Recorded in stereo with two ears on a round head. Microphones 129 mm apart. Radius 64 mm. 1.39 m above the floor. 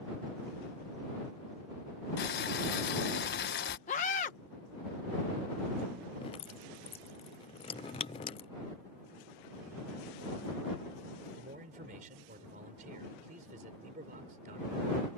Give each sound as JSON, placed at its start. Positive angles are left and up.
{"t": 2.2, "sound": "boiling", "side_deg": 80}
{"t": 3.9, "sound": "a scream", "side_deg": 55}
{"t": 6.2, "sound": "dripping", "side_deg": 35}
{"t": 11.4, "sound": "a man speaking", "side_deg": -60}